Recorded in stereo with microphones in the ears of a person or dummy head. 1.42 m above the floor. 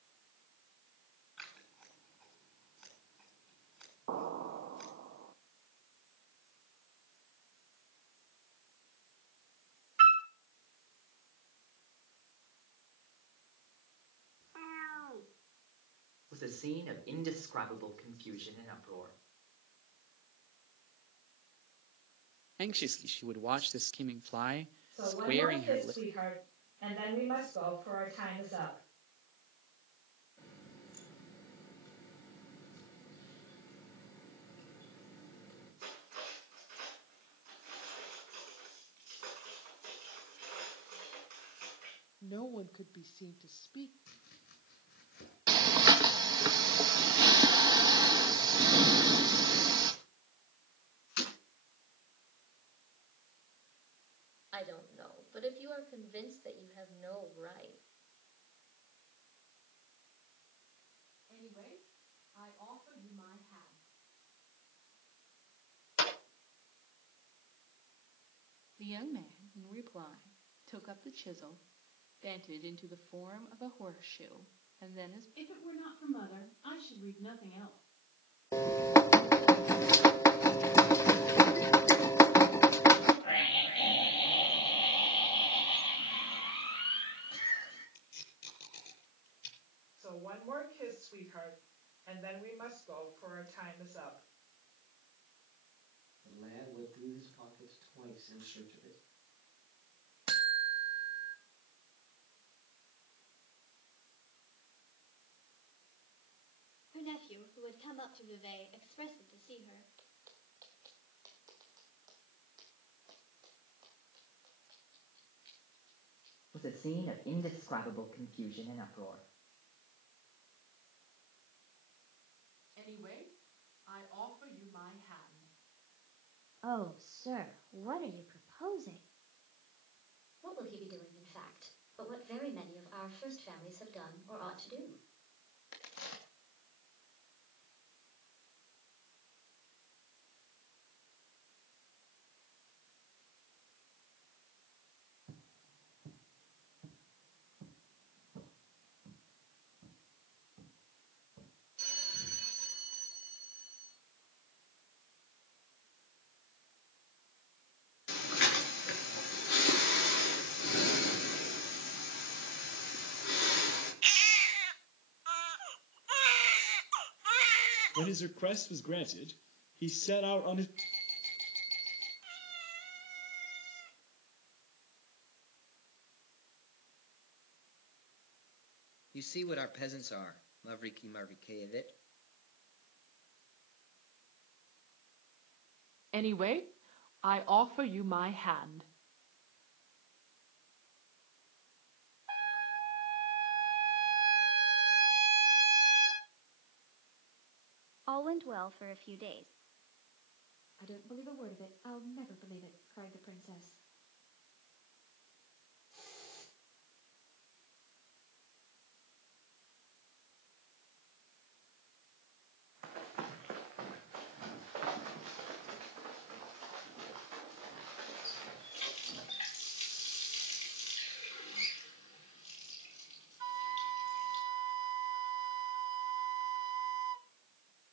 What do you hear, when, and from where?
1.4 s scissors: 5° left (ahead or behind), 8.5 m
4.1 s an explosion: 55° right (ahead or behind), 0.9 m
10.0 s a flute: 30° right (ahead or behind), 0.7 m
14.4 s a cat meowing: 65° right (ahead or behind), 1.9 m
16.3 s a man speaking: 70° right (ahead or behind), 5 m
22.6 s a man speaking: 45° right (ahead or behind), 0.5 m
24.9 s a woman speaking: 60° right (ahead or behind), 8 m
30.4 s a running tap: 20° left (ahead or behind), 6 m
35.8 s cutlery clinking: 45° right (ahead or behind), 8 m
42.2 s a woman speaking: 25° left (ahead or behind), 1.3 m
44.1 s chopping: 60° left (ahead or behind), 2.5 m
45.5 s breathing: 25° right (ahead or behind), 1.5 m
51.2 s breaking glass: 65° left (ahead or behind), 4.5 m
54.5 s a woman speaking: 10° right (ahead or behind), 5 m
61.3 s a woman speaking: 20° right (ahead or behind), 9 m
66.0 s a clap: 85° left, 5.5 m
68.8 s a woman speaking: 20° right (ahead or behind), 1.9 m
75.4 s a woman speaking: 35° left (ahead or behind), 3.5 m
78.5 s dripping: 20° left (ahead or behind), 0.8 m
83.2 s a scream: 30° left (ahead or behind), 5.5 m
88.0 s tape being pulled: 65° left (ahead or behind), 6 m
90.0 s a woman speaking: 10° right (ahead or behind), 7 m
96.2 s a man speaking: 50° right (ahead or behind), 10 m
100.3 s a buzzer: 25° right (ahead or behind), 1.4 m
106.9 s a woman speaking: 35° left (ahead or behind), 4.5 m
110.0 s footsteps: 10° right (ahead or behind), 2.5 m; by 116.7 s 25° right (ahead or behind), 7 m
116.5 s a man speaking: 25° left (ahead or behind), 2 m
122.8 s a woman speaking: 65° right (ahead or behind), 7 m
126.6 s a woman speaking: 15° right (ahead or behind), 1.2 m
130.4 s a woman speaking: 5° left (ahead or behind), 7.5 m
135.7 s a crack: 75° left (ahead or behind), 2.5 m
145.3 s footsteps: 65° right (ahead or behind), 3.5 m
151.8 s a bell: 45° right (ahead or behind), 6 m
158.1 s breathing: 70° left (ahead or behind), 4 m
164.0 s a baby crying: 35° right (ahead or behind), 0.6 m
168.0 s a man speaking: 40° left (ahead or behind), 0.9 m
170.8 s tapping: 10° right (ahead or behind), 7.5 m
172.2 s a cat meowing: 50° right (ahead or behind), 2.5 m
179.1 s a man speaking: 60° left (ahead or behind), 1.0 m
186.1 s a woman speaking: 35° right (ahead or behind), 0.9 m
192.3 s a trumpet: 25° right (ahead or behind), 3 m
198.1 s a woman speaking: 25° right (ahead or behind), 0.6 m
200.8 s a woman speaking: 25° left (ahead or behind), 2.5 m
205.9 s a hiss: 5° left (ahead or behind), 5.5 m
212.8 s running footsteps: 40° right (ahead or behind), 4.5 m; by 219.2 s 25° right (ahead or behind), 10 m
218.2 s a running tap: 35° left (ahead or behind), 2.5 m
223.4 s a flute: 20° right (ahead or behind), 1.7 m